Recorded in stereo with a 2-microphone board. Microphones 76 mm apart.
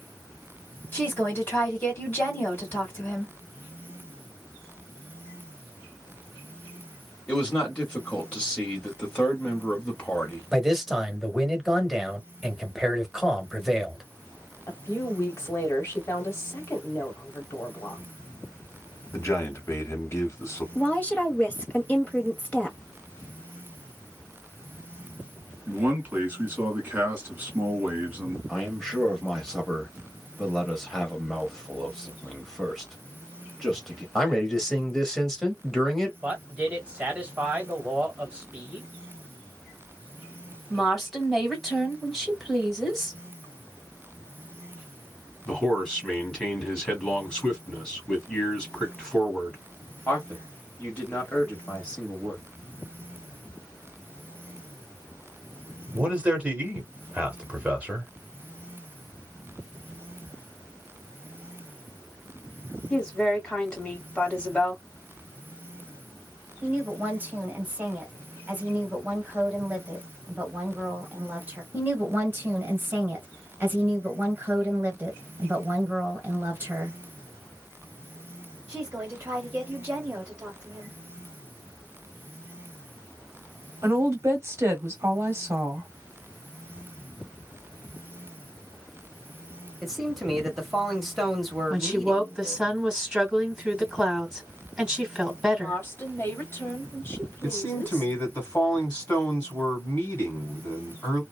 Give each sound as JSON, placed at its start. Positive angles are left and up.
{"t": 0.9, "sound": "a woman speaking", "side_deg": 25, "distance_m": 2.0}
{"t": 7.3, "sound": "a man speaking", "side_deg": 20, "distance_m": 1.0}
{"t": 10.5, "sound": "a man speaking", "side_deg": -5, "distance_m": 1.0}
{"t": 14.7, "sound": "a woman speaking", "side_deg": 35, "distance_m": 1.4}
{"t": 19.1, "sound": "a man speaking", "side_deg": 40, "distance_m": 1.1}
{"t": 20.8, "sound": "a woman speaking", "side_deg": 20, "distance_m": 1.0}
{"t": 25.7, "sound": "a man speaking", "side_deg": -20, "distance_m": 1.8}
{"t": 28.5, "sound": "a man speaking", "side_deg": 5, "distance_m": 1.0}
{"t": 34.1, "sound": "a man speaking", "side_deg": 5, "distance_m": 1.2}
{"t": 36.2, "sound": "a man speaking", "side_deg": -15, "distance_m": 1.5}
{"t": 40.7, "sound": "a woman speaking", "side_deg": 0, "distance_m": 1.8}
{"t": 45.5, "sound": "a man speaking", "side_deg": 10, "distance_m": 1.8}
{"t": 50.1, "sound": "a man speaking", "side_deg": 20, "distance_m": 1.5}
{"t": 55.9, "sound": "a man speaking", "side_deg": -20, "distance_m": 1.0}
{"t": 62.9, "sound": "a woman speaking", "side_deg": 10, "distance_m": 1.7}
{"t": 66.6, "sound": "a woman speaking", "side_deg": -20, "distance_m": 1.5}
{"t": 71.7, "sound": "a woman speaking", "side_deg": -30, "distance_m": 1.6}
{"t": 78.7, "sound": "a woman speaking", "side_deg": -20, "distance_m": 1.1}
{"t": 83.8, "sound": "a woman speaking", "side_deg": -35, "distance_m": 1.1}
{"t": 89.8, "sound": "a man speaking", "side_deg": 0, "distance_m": 1.0}
{"t": 91.7, "sound": "a woman speaking", "side_deg": -10, "distance_m": 1.7}
{"t": 95.5, "sound": "a woman speaking", "side_deg": 30, "distance_m": 1.2}
{"t": 97.4, "sound": "a man speaking", "side_deg": 25, "distance_m": 1.9}